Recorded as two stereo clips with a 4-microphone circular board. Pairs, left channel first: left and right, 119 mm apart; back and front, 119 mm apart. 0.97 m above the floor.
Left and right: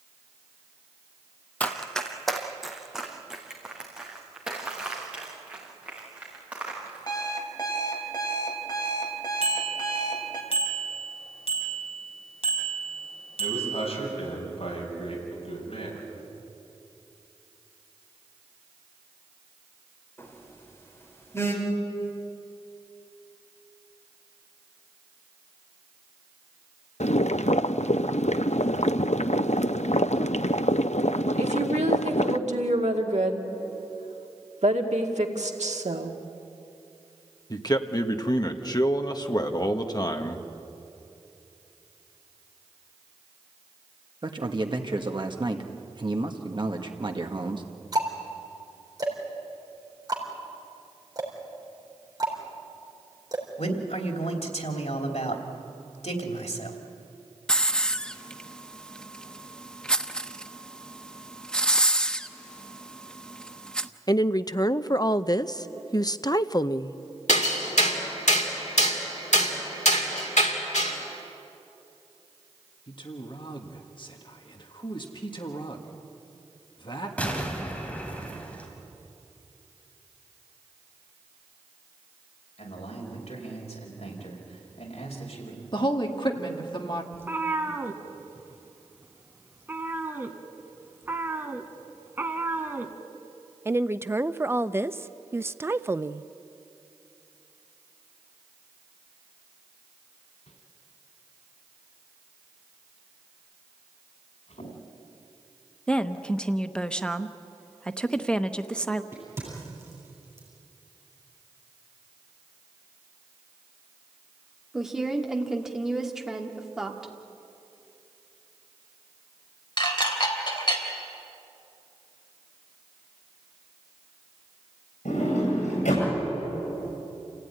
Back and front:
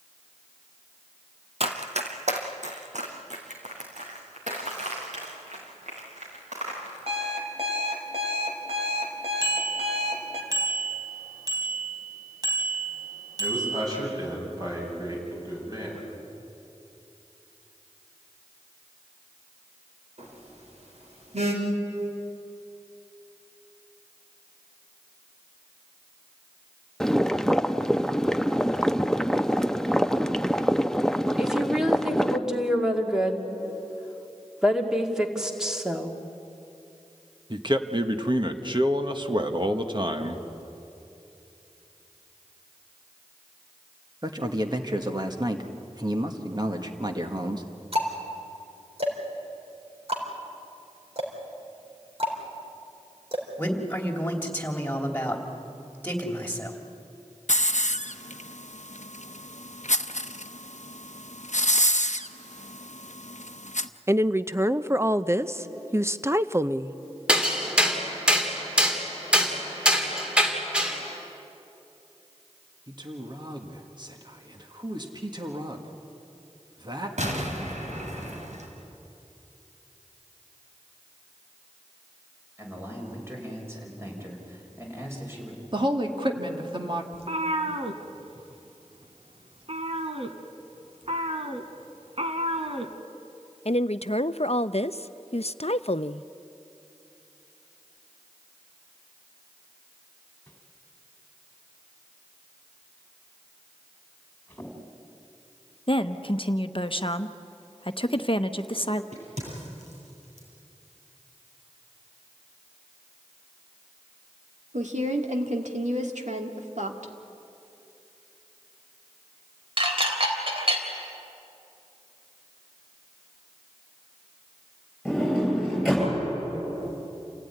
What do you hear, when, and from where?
1.6 s running footsteps: 15° left, 1.8 m; by 7.0 s 10° right, 10 m
7.1 s an alarm clock: 35° left, 3 m
9.4 s a bicycle bell: 60° left, 4.5 m
13.4 s a man speaking: 60° left, 7.5 m
20.2 s a phone buzzing: 25° left, 4.5 m
27.0 s boiling: 95° left, 0.5 m
31.4 s a woman speaking: 85° right, 2 m
37.5 s a man speaking: 40° left, 1.4 m
44.2 s a man speaking: 50° right, 1.7 m
47.9 s ticking: 35° right, 4 m
53.6 s a man speaking: 105° left, 3 m
57.5 s a hiss: 175° left, 0.7 m
64.1 s a woman speaking: 55° left, 0.6 m
67.3 s hammering: 80° left, 2.5 m
72.9 s a man speaking: 50° left, 1.7 m
77.2 s an explosion: 10° left, 4 m
82.6 s a man speaking: 70° left, 5.5 m
85.7 s a woman speaking: 45° left, 2 m
87.1 s a cat meowing: 20° right, 1.6 m
93.7 s a woman speaking: 155° right, 0.5 m
100.5 s a whoosh: 105° left, 3 m
105.9 s a woman speaking: 170° left, 0.9 m
109.1 s a crack: 20° right, 10 m
114.7 s a woman speaking: 5° right, 2 m
119.8 s dishes clattering: 40° left, 3 m
125.0 s a sliding door: 85° left, 9 m